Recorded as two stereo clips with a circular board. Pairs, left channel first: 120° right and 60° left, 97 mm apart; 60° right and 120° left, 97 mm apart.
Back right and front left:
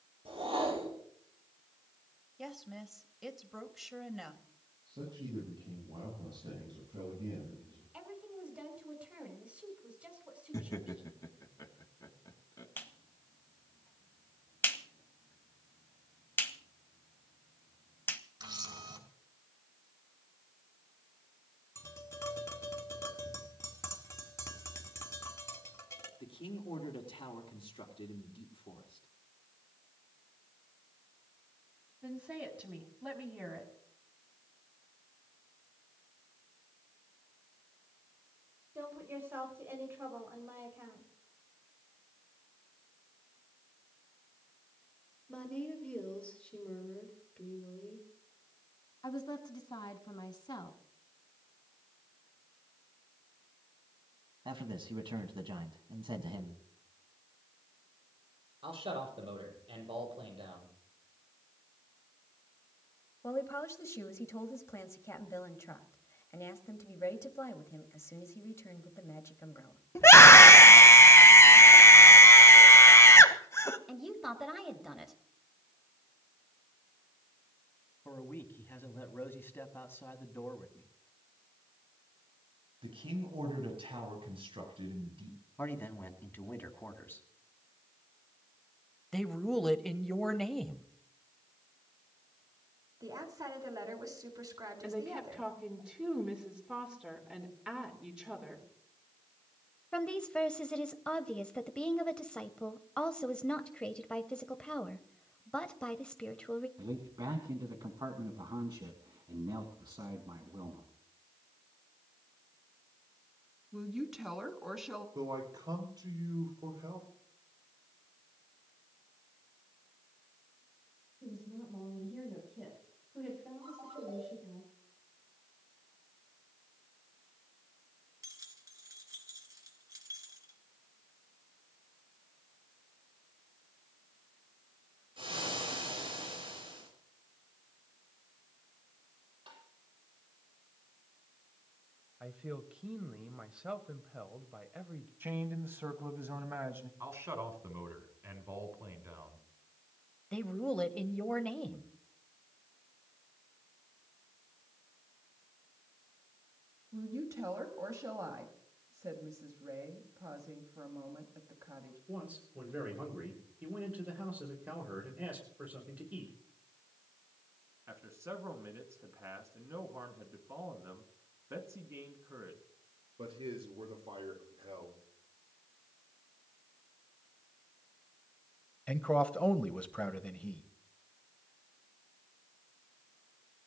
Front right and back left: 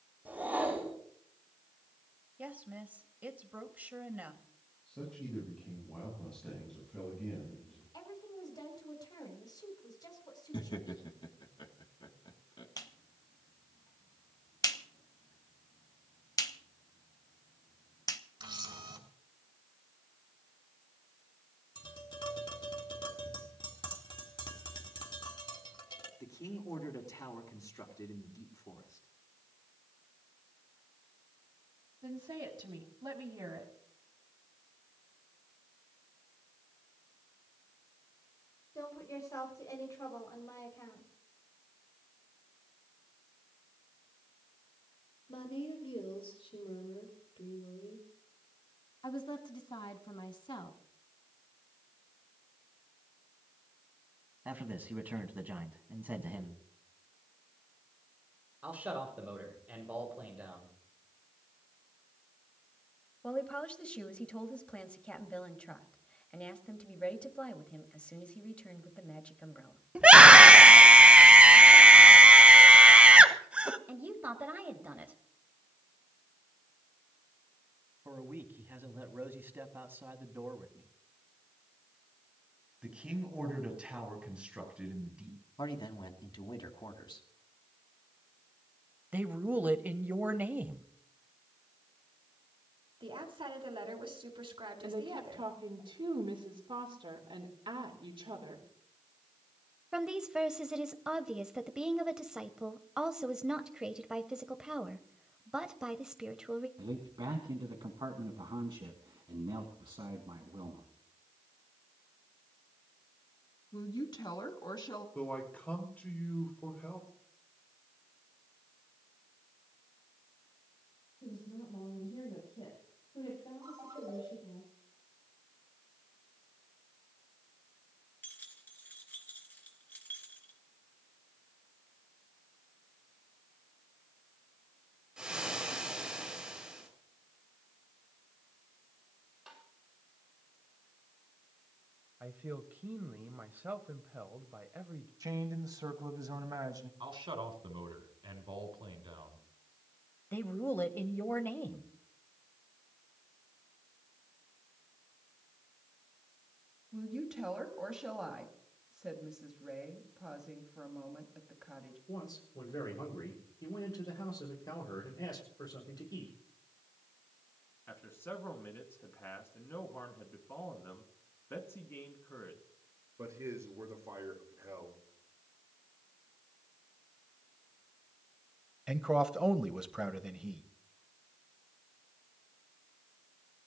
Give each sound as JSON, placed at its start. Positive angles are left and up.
{"t": 0.2, "sound": "a whoosh", "azimuth_deg": 50, "distance_m": 4.5}
{"t": 2.4, "sound": "a woman speaking", "azimuth_deg": 140, "distance_m": 1.4}
{"t": 4.9, "sound": "a man speaking", "azimuth_deg": 20, "distance_m": 8.5}
{"t": 7.9, "sound": "a woman speaking", "azimuth_deg": -15, "distance_m": 6.0}
{"t": 10.5, "sound": "laughter", "azimuth_deg": -75, "distance_m": 2.5}
{"t": 12.8, "sound": "a clap", "azimuth_deg": -65, "distance_m": 1.2}
{"t": 18.4, "sound": "a camera shutter", "azimuth_deg": 90, "distance_m": 3.5}
{"t": 21.8, "sound": "tapping", "azimuth_deg": -65, "distance_m": 2.5}
{"t": 26.2, "sound": "a man speaking", "azimuth_deg": -110, "distance_m": 3.5}
{"t": 32.0, "sound": "a woman speaking", "azimuth_deg": 130, "distance_m": 2.0}
{"t": 38.8, "sound": "a woman speaking", "azimuth_deg": -5, "distance_m": 6.5}
{"t": 45.3, "sound": "a woman speaking", "azimuth_deg": -45, "distance_m": 5.0}
{"t": 49.0, "sound": "a woman speaking", "azimuth_deg": -85, "distance_m": 2.5}
{"t": 54.5, "sound": "a man speaking", "azimuth_deg": 50, "distance_m": 1.7}
{"t": 58.6, "sound": "a man speaking", "azimuth_deg": 45, "distance_m": 6.5}
{"t": 63.2, "sound": "a woman speaking", "azimuth_deg": -125, "distance_m": 1.5}
{"t": 70.0, "sound": "a scream", "azimuth_deg": -170, "distance_m": 1.3}
{"t": 73.9, "sound": "a woman speaking", "azimuth_deg": 140, "distance_m": 1.5}
{"t": 78.0, "sound": "a man speaking", "azimuth_deg": 180, "distance_m": 1.9}
{"t": 82.8, "sound": "a man speaking", "azimuth_deg": 40, "distance_m": 6.5}
{"t": 85.6, "sound": "a man speaking", "azimuth_deg": -60, "distance_m": 2.0}
{"t": 89.1, "sound": "a man speaking", "azimuth_deg": 160, "distance_m": 0.9}
{"t": 93.0, "sound": "a woman speaking", "azimuth_deg": 105, "distance_m": 3.5}
{"t": 94.8, "sound": "a woman speaking", "azimuth_deg": 140, "distance_m": 4.0}
{"t": 99.9, "sound": "a woman speaking", "azimuth_deg": -175, "distance_m": 0.9}
{"t": 106.8, "sound": "a man speaking", "azimuth_deg": 95, "distance_m": 2.0}
{"t": 113.7, "sound": "a woman speaking", "azimuth_deg": -25, "distance_m": 2.5}
{"t": 115.2, "sound": "a man speaking", "azimuth_deg": 15, "distance_m": 5.0}
{"t": 121.2, "sound": "a woman speaking", "azimuth_deg": -25, "distance_m": 7.0}
{"t": 123.6, "sound": "a ringtone", "azimuth_deg": 70, "distance_m": 6.0}
{"t": 128.2, "sound": "keys jangling", "azimuth_deg": 10, "distance_m": 2.0}
{"t": 135.2, "sound": "frying", "azimuth_deg": 40, "distance_m": 5.5}
{"t": 139.5, "sound": "tapping", "azimuth_deg": 35, "distance_m": 7.0}
{"t": 142.2, "sound": "a man speaking", "azimuth_deg": 120, "distance_m": 0.9}
{"t": 145.2, "sound": "a man speaking", "azimuth_deg": 115, "distance_m": 1.5}
{"t": 147.0, "sound": "a man speaking", "azimuth_deg": 115, "distance_m": 3.0}
{"t": 150.3, "sound": "a man speaking", "azimuth_deg": -60, "distance_m": 1.1}
{"t": 156.9, "sound": "a woman speaking", "azimuth_deg": 40, "distance_m": 1.6}
{"t": 162.1, "sound": "a man speaking", "azimuth_deg": -15, "distance_m": 6.5}
{"t": 167.9, "sound": "a man speaking", "azimuth_deg": 0, "distance_m": 2.5}
{"t": 173.2, "sound": "a man speaking", "azimuth_deg": 65, "distance_m": 4.0}
{"t": 178.9, "sound": "a man speaking", "azimuth_deg": -170, "distance_m": 1.0}